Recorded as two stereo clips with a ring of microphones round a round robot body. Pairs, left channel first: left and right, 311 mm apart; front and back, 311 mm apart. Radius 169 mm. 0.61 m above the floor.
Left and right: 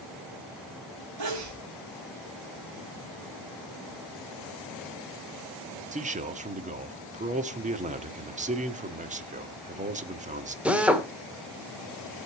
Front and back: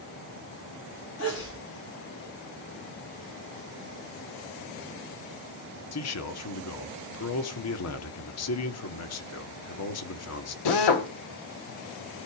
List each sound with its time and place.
1.2 s a sneeze: 55° right, 5 m
5.9 s a man speaking: 30° right, 1.3 m
10.7 s a drill: 5° right, 1.6 m